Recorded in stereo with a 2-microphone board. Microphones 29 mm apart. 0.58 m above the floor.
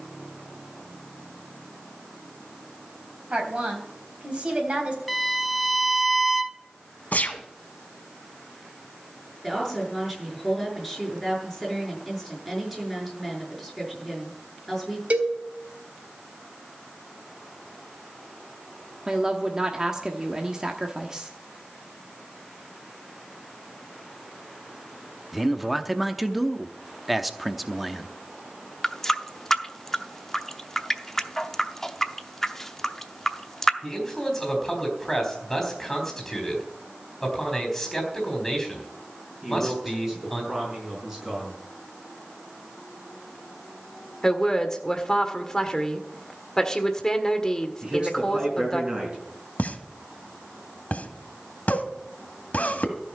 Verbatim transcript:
Part one. Conceividades. They also admonished me to hold up and shoot without considering an instant any two mounted men of the description given, else we... My love would not ask of you any sacrifice. Then what am I to do? Asked Prince Milan. The influence of a public press thus constituted upon a skeptical nation he must be the priming of his gun. Her words were far from flattery, but she would spare no deeds in the cause of the night.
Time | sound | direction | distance
3.3 | a woman speaking | 40° right (ahead or behind) | 4 m
5.1 | a violin | centre (ahead or behind) | 0.5 m
7.1 | a gunshot | 70° left (ahead or behind) | 1.4 m
9.4 | a woman speaking | 5° right (ahead or behind) | 6.5 m
15.1 | a cowbell | 50° right (ahead or behind) | 3 m
19.1 | a woman speaking | 25° right (ahead or behind) | 1.2 m
25.3 | a man speaking | 5° right (ahead or behind) | 0.7 m
28.8 | a running tap | 15° left (ahead or behind) | 0.7 m
33.8 | a man speaking | 10° left (ahead or behind) | 4 m
39.4 | a man speaking | 10° right (ahead or behind) | 5.5 m
44.2 | a woman speaking | 20° left (ahead or behind) | 1.7 m
47.8 | a man speaking | 35° right (ahead or behind) | 5.5 m
49.6 | a pop | 65° left (ahead or behind) | 1.7 m